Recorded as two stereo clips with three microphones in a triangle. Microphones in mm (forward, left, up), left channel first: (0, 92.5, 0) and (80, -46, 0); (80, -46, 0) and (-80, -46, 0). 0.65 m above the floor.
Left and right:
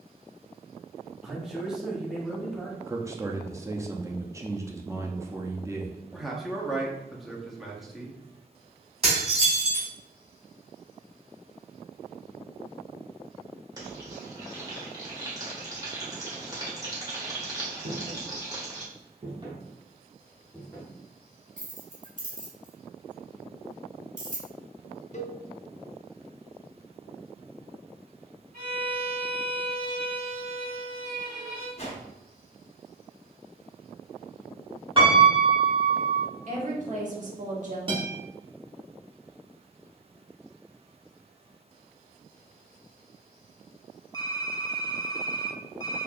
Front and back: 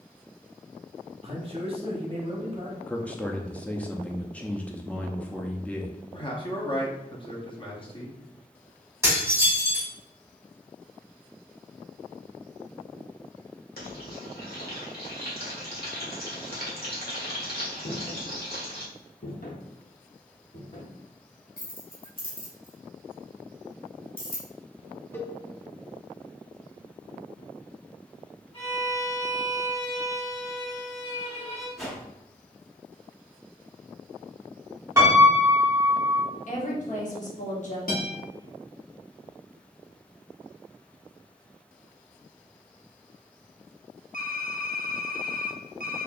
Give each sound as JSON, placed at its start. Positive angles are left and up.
{"t": 1.2, "sound": "a man speaking", "azimuth_deg": -145, "distance_m": 1.0}
{"t": 2.9, "sound": "a man speaking", "azimuth_deg": -65, "distance_m": 0.5}
{"t": 6.1, "sound": "a man speaking", "azimuth_deg": 30, "distance_m": 0.9}
{"t": 9.0, "sound": "dishes clattering", "azimuth_deg": -105, "distance_m": 2.0}
{"t": 13.8, "sound": "frying", "azimuth_deg": 10, "distance_m": 1.4}
{"t": 17.9, "sound": "footsteps", "azimuth_deg": -55, "distance_m": 1.7}
{"t": 21.6, "sound": "keys jangling", "azimuth_deg": -25, "distance_m": 1.1}
{"t": 25.1, "sound": "a cowbell", "azimuth_deg": 75, "distance_m": 0.5}
{"t": 28.5, "sound": "a violin", "azimuth_deg": -50, "distance_m": 2.0}
{"t": 31.8, "sound": "a whoosh", "azimuth_deg": 90, "distance_m": 0.9}
{"t": 35.0, "sound": "a piano", "azimuth_deg": -110, "distance_m": 1.2}
{"t": 36.5, "sound": "a woman speaking", "azimuth_deg": -30, "distance_m": 1.2}
{"t": 37.9, "sound": "a guitar", "azimuth_deg": -5, "distance_m": 1.1}
{"t": 44.1, "sound": "typing on a keyboard", "azimuth_deg": 180, "distance_m": 0.5}